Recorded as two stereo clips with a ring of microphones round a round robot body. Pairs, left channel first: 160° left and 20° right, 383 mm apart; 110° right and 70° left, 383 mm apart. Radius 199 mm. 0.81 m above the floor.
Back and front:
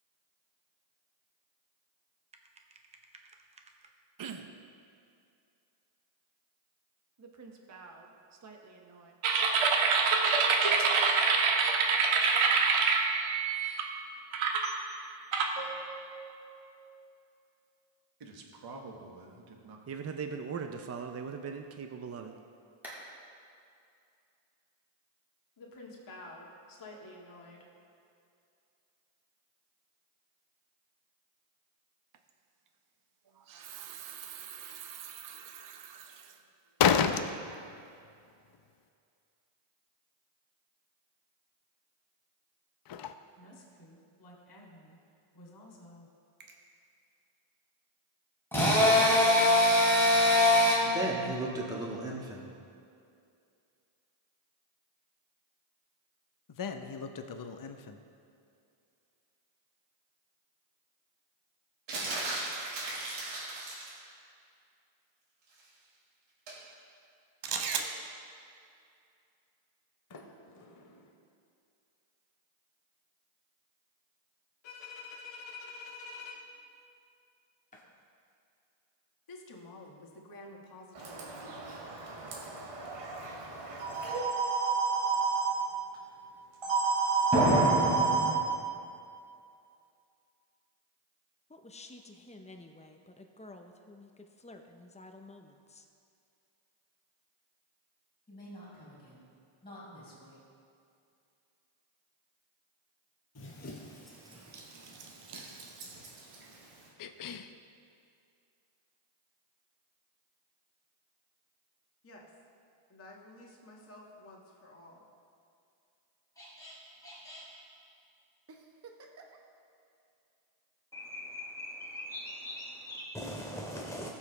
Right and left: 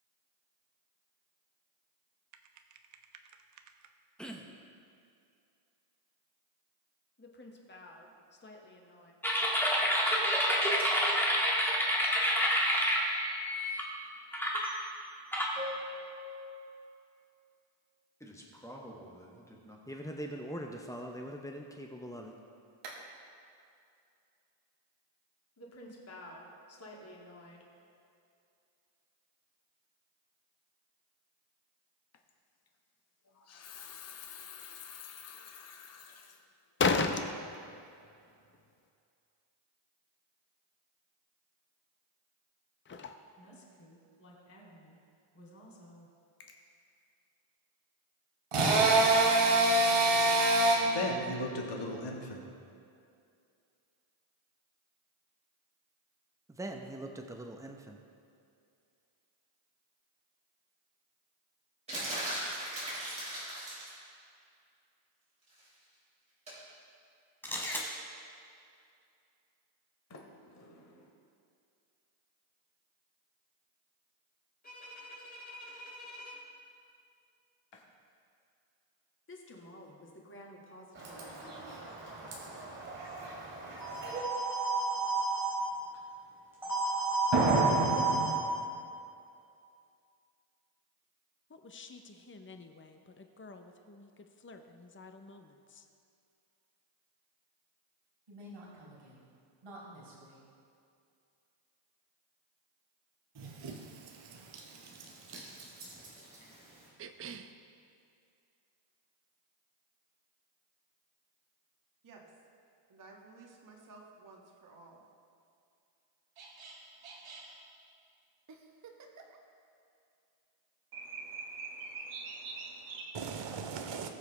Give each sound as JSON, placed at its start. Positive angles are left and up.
{"t": 2.3, "sound": "typing on a keyboard", "azimuth_deg": 45, "distance_m": 0.7}
{"t": 4.2, "sound": "throat clearing", "azimuth_deg": -25, "distance_m": 0.8}
{"t": 7.2, "sound": "a woman speaking", "azimuth_deg": -55, "distance_m": 1.4}
{"t": 9.2, "sound": "typing on a keyboard", "azimuth_deg": -30, "distance_m": 1.2}
{"t": 15.6, "sound": "a piano", "azimuth_deg": -5, "distance_m": 4.5}
{"t": 18.2, "sound": "a man speaking", "azimuth_deg": -30, "distance_m": 1.5}
{"t": 19.9, "sound": "a man speaking", "azimuth_deg": -35, "distance_m": 0.6}
{"t": 22.8, "sound": "a clap", "azimuth_deg": 65, "distance_m": 2.0}
{"t": 25.6, "sound": "a woman speaking", "azimuth_deg": -165, "distance_m": 1.8}
{"t": 32.1, "sound": "a running tap", "azimuth_deg": -60, "distance_m": 0.8}
{"t": 36.8, "sound": "a door slam", "azimuth_deg": -170, "distance_m": 0.5}
{"t": 43.4, "sound": "a woman speaking", "azimuth_deg": -170, "distance_m": 3.0}
{"t": 46.4, "sound": "a finger snap", "azimuth_deg": -85, "distance_m": 1.1}
{"t": 48.5, "sound": "a drill", "azimuth_deg": 75, "distance_m": 2.5}
{"t": 50.9, "sound": "a man speaking", "azimuth_deg": -105, "distance_m": 1.7}
{"t": 56.5, "sound": "a man speaking", "azimuth_deg": 145, "distance_m": 0.8}
{"t": 61.9, "sound": "crumpling", "azimuth_deg": -5, "distance_m": 4.5}
{"t": 67.4, "sound": "a camera shutter", "azimuth_deg": -30, "distance_m": 0.9}
{"t": 70.1, "sound": "a sliding door", "azimuth_deg": -160, "distance_m": 1.0}
{"t": 74.6, "sound": "a violin", "azimuth_deg": 180, "distance_m": 1.2}
{"t": 77.7, "sound": "a running tap", "azimuth_deg": -130, "distance_m": 1.5}
{"t": 79.3, "sound": "a woman speaking", "azimuth_deg": -170, "distance_m": 1.6}
{"t": 81.0, "sound": "a bird", "azimuth_deg": 5, "distance_m": 2.0}
{"t": 83.8, "sound": "a phone ringing", "azimuth_deg": -15, "distance_m": 3.5}
{"t": 87.3, "sound": "a door slam", "azimuth_deg": 50, "distance_m": 3.0}
{"t": 91.5, "sound": "a woman speaking", "azimuth_deg": -145, "distance_m": 0.7}
{"t": 98.3, "sound": "a woman speaking", "azimuth_deg": 80, "distance_m": 4.5}
{"t": 103.3, "sound": "running footsteps", "azimuth_deg": 105, "distance_m": 1.6}
{"t": 107.0, "sound": "a cough", "azimuth_deg": 120, "distance_m": 0.7}
{"t": 112.0, "sound": "a woman speaking", "azimuth_deg": 105, "distance_m": 1.7}
{"t": 116.3, "sound": "a squeak", "azimuth_deg": 75, "distance_m": 2.5}
{"t": 118.5, "sound": "a giggle", "azimuth_deg": 25, "distance_m": 1.0}
{"t": 120.9, "sound": "a bird", "azimuth_deg": 75, "distance_m": 1.6}
{"t": 123.2, "sound": "boiling", "azimuth_deg": 75, "distance_m": 0.7}